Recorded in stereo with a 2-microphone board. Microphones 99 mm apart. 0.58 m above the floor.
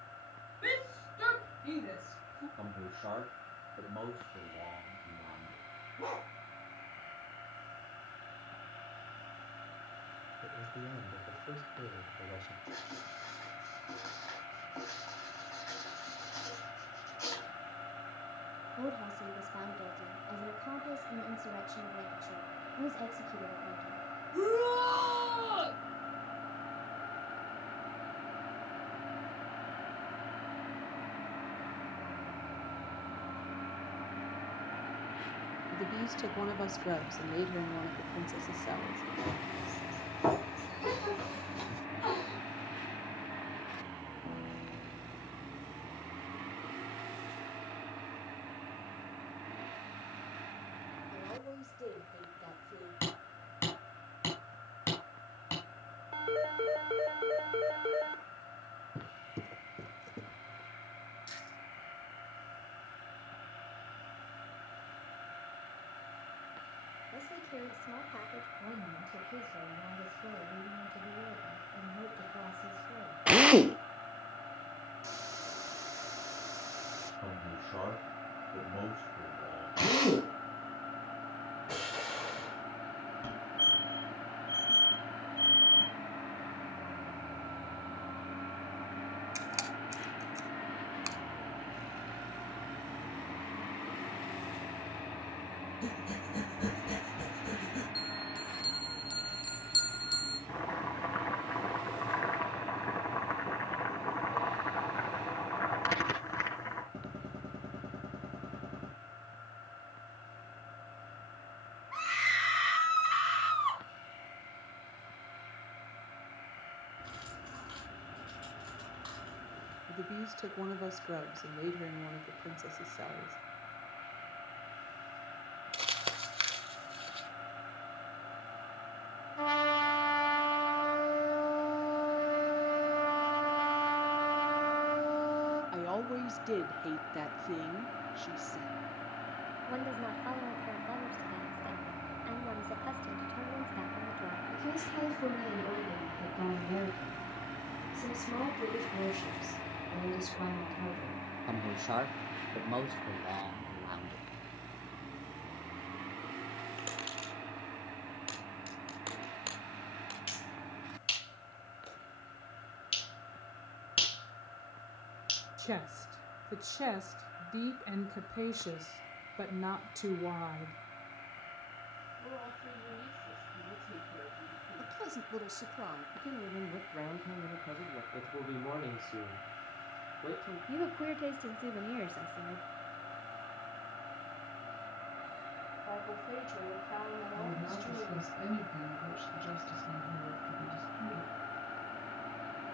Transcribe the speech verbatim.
Mister Penis! Some are sharp, but most are long and rounded. It was the end of the first period for Russia. Lord Halsey was found guilty as an accomplice in the insurrection of Lancashire and was executed at Lincoln. The bees took one of us grubs and laid her in one of the princess's cells. I always did hate that flea. Wesley carried a small package. One man took his way along this road leading into the river and hoped to cross his faith. Some were sharp, but most were long. The bees took one of us grubs and laid her in one of the princess's cells. I always did hate that thing, she said. One does not follow a pair of lovers to that extent, and one is accustomed to turn one's back on the drug. Because California and Oregon had gone American, some small British warships lay at Esquimalt Harbor. Some were sharp, but most were long and rounded. Chest. The chest deep and capacious, but not too wide. We're all three your nieces, and we'll take care of you too. A pleasant little surprise. You can live and look round home in a puzzled way. It will be morning soon. Wait till... You have queer taste in souvenirs, I said. Hypophagia when found in all his dreams. We will not discuss anything of which the justice may hereafter be disputed.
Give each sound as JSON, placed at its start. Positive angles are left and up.
{"t": 0.6, "sound": "a shout", "side_deg": 15, "distance_m": 6.5}
{"t": 2.6, "sound": "a man speaking", "side_deg": -65, "distance_m": 3.0}
{"t": 6.0, "sound": "a dog barking", "side_deg": 65, "distance_m": 4.0}
{"t": 10.4, "sound": "a man speaking", "side_deg": 45, "distance_m": 2.0}
{"t": 12.7, "sound": "writing", "side_deg": 30, "distance_m": 5.0}
{"t": 18.8, "sound": "a woman speaking", "side_deg": -40, "distance_m": 1.3}
{"t": 24.3, "sound": "a shout", "side_deg": -30, "distance_m": 6.0}
{"t": 35.7, "sound": "a woman speaking", "side_deg": 40, "distance_m": 1.1}
{"t": 39.2, "sound": "running footsteps", "side_deg": 0, "distance_m": 8.5}
{"t": 40.8, "sound": "a gasp", "side_deg": 60, "distance_m": 5.5}
{"t": 44.2, "sound": "a guitar", "side_deg": -65, "distance_m": 5.0}
{"t": 51.1, "sound": "a woman speaking", "side_deg": 35, "distance_m": 3.5}
{"t": 53.0, "sound": "hammering", "side_deg": 25, "distance_m": 4.5}
{"t": 56.1, "sound": "a phone ringing", "side_deg": -65, "distance_m": 1.4}
{"t": 59.0, "sound": "footsteps", "side_deg": -15, "distance_m": 0.7}
{"t": 61.3, "sound": "chewing", "side_deg": 50, "distance_m": 6.0}
{"t": 67.1, "sound": "a woman speaking", "side_deg": 25, "distance_m": 2.0}
{"t": 68.6, "sound": "a woman speaking", "side_deg": -60, "distance_m": 2.5}
{"t": 73.3, "sound": "a drill", "side_deg": -15, "distance_m": 0.8}
{"t": 75.0, "sound": "a hiss", "side_deg": -30, "distance_m": 1.4}
{"t": 77.2, "sound": "a man speaking", "side_deg": -20, "distance_m": 6.0}
{"t": 79.8, "sound": "a drill", "side_deg": 45, "distance_m": 4.0}
{"t": 81.7, "sound": "an explosion", "side_deg": 5, "distance_m": 9.0}
{"t": 83.2, "sound": "a fire alarm", "side_deg": 20, "distance_m": 1.7}
{"t": 89.3, "sound": "a camera shutter", "side_deg": -30, "distance_m": 0.9}
{"t": 95.8, "sound": "breathing", "side_deg": 65, "distance_m": 5.0}
{"t": 98.0, "sound": "a bell", "side_deg": 50, "distance_m": 1.3}
{"t": 100.5, "sound": "boiling", "side_deg": 30, "distance_m": 1.7}
{"t": 106.9, "sound": "a gunshot", "side_deg": -50, "distance_m": 5.0}
{"t": 111.9, "sound": "a scream", "side_deg": 5, "distance_m": 9.5}
{"t": 117.0, "sound": "cutlery clinking", "side_deg": -50, "distance_m": 4.5}
{"t": 119.9, "sound": "a woman speaking", "side_deg": -35, "distance_m": 1.2}
{"t": 125.7, "sound": "crumpling", "side_deg": -75, "distance_m": 1.3}
{"t": 129.4, "sound": "a trumpet", "side_deg": 45, "distance_m": 2.5}
{"t": 135.7, "sound": "a woman speaking", "side_deg": 0, "distance_m": 0.7}
{"t": 139.7, "sound": "a woman speaking", "side_deg": -20, "distance_m": 1.1}
{"t": 144.5, "sound": "a woman speaking", "side_deg": 45, "distance_m": 6.5}
{"t": 151.5, "sound": "a man speaking", "side_deg": -45, "distance_m": 1.0}
{"t": 156.8, "sound": "tapping", "side_deg": -60, "distance_m": 4.0}
{"t": 160.3, "sound": "a finger snap", "side_deg": 70, "distance_m": 5.0}
{"t": 165.6, "sound": "a woman speaking", "side_deg": -35, "distance_m": 1.3}
{"t": 172.2, "sound": "a woman speaking", "side_deg": 5, "distance_m": 5.0}
{"t": 174.8, "sound": "a woman speaking", "side_deg": -40, "distance_m": 1.1}
{"t": 176.2, "sound": "a man speaking", "side_deg": 20, "distance_m": 1.1}
{"t": 178.1, "sound": "a man speaking", "side_deg": 45, "distance_m": 1.6}
{"t": 180.7, "sound": "a woman speaking", "side_deg": -15, "distance_m": 1.2}
{"t": 185.8, "sound": "a woman speaking", "side_deg": 45, "distance_m": 5.0}
{"t": 187.3, "sound": "a woman speaking", "side_deg": 15, "distance_m": 6.0}